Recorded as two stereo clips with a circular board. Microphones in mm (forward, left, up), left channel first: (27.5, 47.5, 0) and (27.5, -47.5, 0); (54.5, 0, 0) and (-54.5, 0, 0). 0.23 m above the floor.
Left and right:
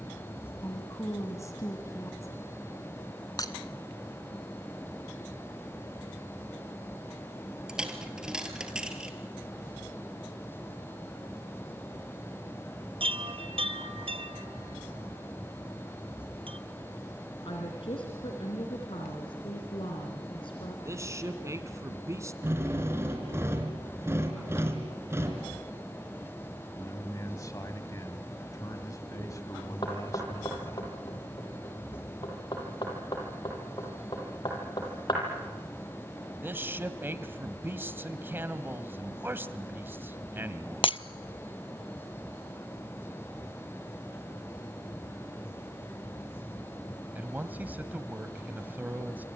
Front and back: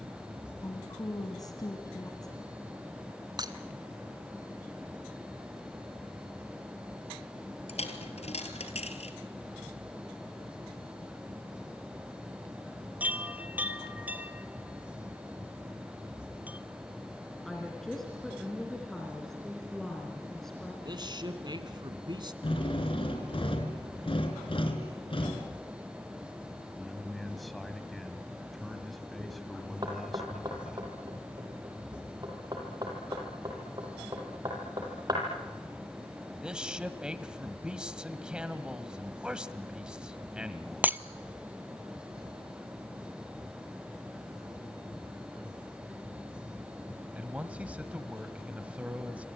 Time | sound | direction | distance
0.6 | a woman speaking | 45° left | 1.8 m
3.4 | breaking glass | 135° left | 1.4 m
7.7 | a dropped coin | 10° right | 2.5 m
13.0 | a chime | 105° right | 1.2 m
17.4 | a woman speaking | 85° left | 3 m
20.9 | a man speaking | 140° right | 2 m
22.4 | a drill | 30° right | 4 m
26.8 | a man speaking | 90° left | 1.8 m
29.8 | knocking | 130° left | 6 m
36.4 | a man speaking | 110° right | 1.3 m
40.8 | breaking glass | 105° left | 0.6 m
47.1 | a man speaking | 125° right | 1.2 m